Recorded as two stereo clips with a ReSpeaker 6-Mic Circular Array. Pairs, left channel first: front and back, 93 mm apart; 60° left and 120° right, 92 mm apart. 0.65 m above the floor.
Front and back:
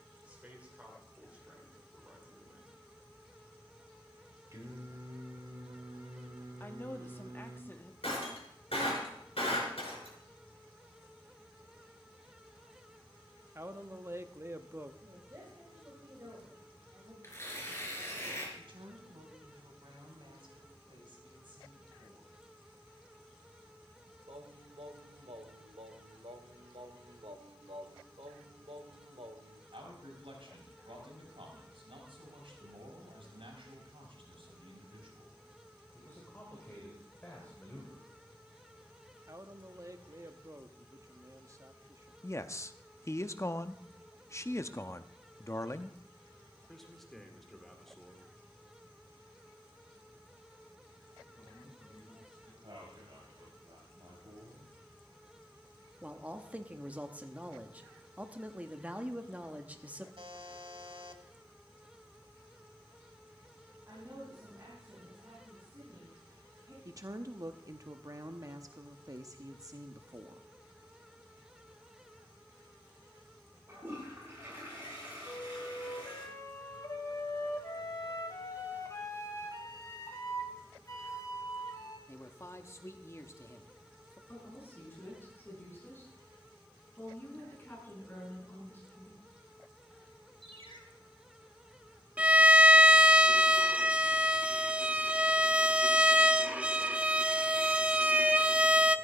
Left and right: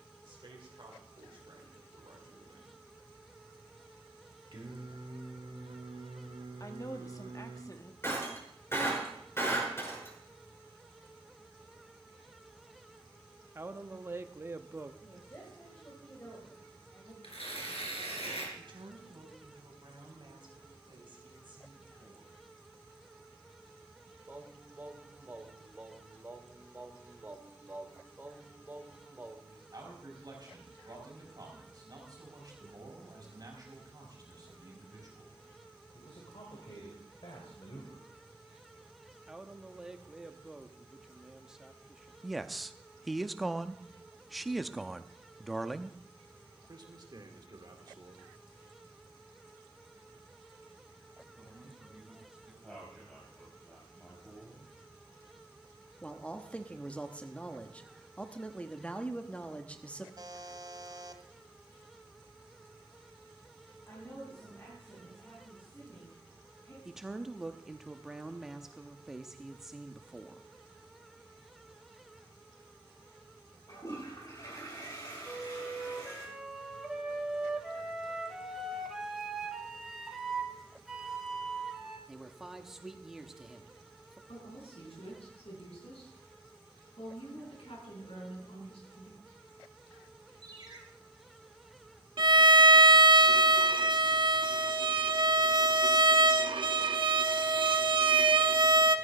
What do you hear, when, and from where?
0.2 s a man speaking: 105° right, 2.5 m
4.5 s singing: 130° right, 2.5 m
6.6 s a woman speaking: 50° left, 1.1 m
8.0 s breaking glass: 5° right, 5 m
13.6 s a man speaking: 155° right, 0.7 m
15.0 s a woman speaking: 120° left, 4 m
17.2 s tearing paper: 60° left, 4 m
18.6 s a woman speaking: 150° right, 3.5 m
24.3 s singing: 170° left, 0.9 m
29.7 s a man speaking: 165° right, 5.5 m
35.9 s a man speaking: 70° left, 2.5 m
39.3 s a man speaking: 160° left, 0.8 m
42.2 s a man speaking: 30° right, 0.6 m
46.7 s a man speaking: 85° right, 2 m
51.3 s a man speaking: 40° right, 5 m
52.6 s a man speaking: 145° left, 3.5 m
56.0 s a man speaking: 120° left, 0.9 m
60.2 s a buzzer: 160° right, 1.2 m
63.9 s a woman speaking: 120° left, 5 m
66.8 s a woman speaking: 155° left, 0.7 m
73.7 s a toilet flushing: 115° left, 7.5 m
75.2 s a flute: 35° right, 1.6 m
82.1 s a man speaking: 35° right, 1.0 m
84.3 s a woman speaking: 65° left, 6 m
90.4 s a ringtone: 160° right, 2.5 m
92.2 s a violin: 105° right, 0.6 m